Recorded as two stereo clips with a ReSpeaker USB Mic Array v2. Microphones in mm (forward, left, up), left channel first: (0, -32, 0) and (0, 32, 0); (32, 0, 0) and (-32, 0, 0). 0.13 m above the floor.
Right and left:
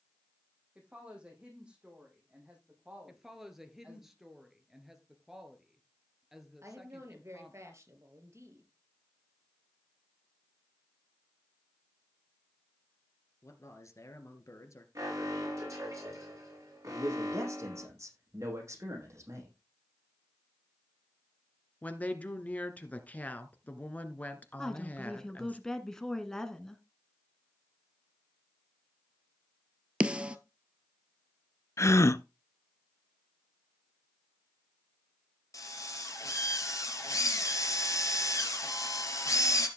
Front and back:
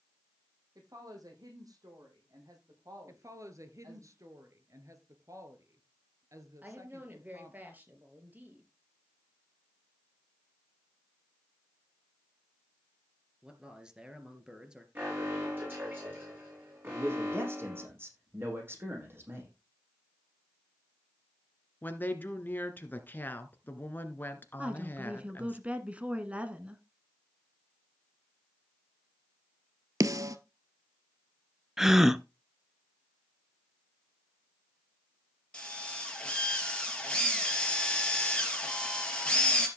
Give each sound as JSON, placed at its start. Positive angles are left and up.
{"t": 0.8, "sound": "a woman speaking", "azimuth_deg": 165, "distance_m": 5.5}
{"t": 3.1, "sound": "a woman speaking", "azimuth_deg": 175, "distance_m": 2.0}
{"t": 6.6, "sound": "a woman speaking", "azimuth_deg": 125, "distance_m": 3.5}
{"t": 13.4, "sound": "a man speaking", "azimuth_deg": -105, "distance_m": 2.5}
{"t": 14.9, "sound": "an alarm", "azimuth_deg": 125, "distance_m": 8.0}
{"t": 16.9, "sound": "a man speaking", "azimuth_deg": 130, "distance_m": 5.5}
{"t": 21.8, "sound": "a woman speaking", "azimuth_deg": -40, "distance_m": 1.8}
{"t": 24.6, "sound": "a woman speaking", "azimuth_deg": -160, "distance_m": 1.2}
{"t": 30.0, "sound": "a snare drum", "azimuth_deg": 160, "distance_m": 0.9}
{"t": 31.8, "sound": "a gasp", "azimuth_deg": -100, "distance_m": 0.6}
{"t": 35.5, "sound": "a drill", "azimuth_deg": -70, "distance_m": 3.5}